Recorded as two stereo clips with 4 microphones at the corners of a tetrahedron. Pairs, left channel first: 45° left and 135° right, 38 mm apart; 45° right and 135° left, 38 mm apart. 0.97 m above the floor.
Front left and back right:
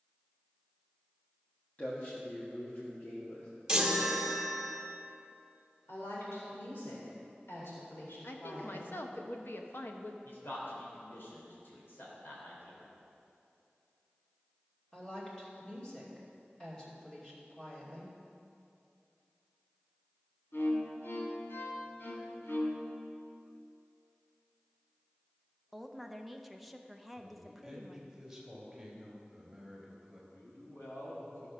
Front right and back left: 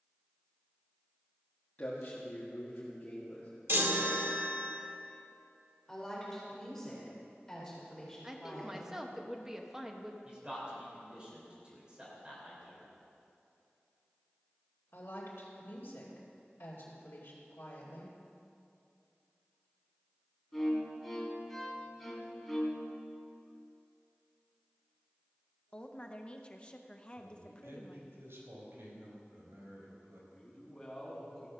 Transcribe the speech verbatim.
Dutch is originally gamers. I liked the music, asked the Felician I think quietly. myself it would be a fine with. You've got to be conditioned to accept that idea. I liked the music, answered Felician quietly. Old Mother Nature shook her head Well, okay, disapprovingly. keep this fall game. You know, America put really well.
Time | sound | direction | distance
1.8 | a man speaking | straight ahead | 1.8 m
3.7 | a chime | 150° left | 1.5 m
5.9 | a woman speaking | 35° left | 4 m
8.2 | a woman speaking | 60° left | 1.1 m
10.2 | a man speaking | 70° left | 3.5 m
14.9 | a woman speaking | 25° right | 2.5 m
20.5 | a violin | 40° left | 1.9 m
25.7 | a woman speaking | 45° right | 0.7 m
27.2 | a man speaking | 135° left | 3.5 m
30.3 | a man speaking | 35° left | 5 m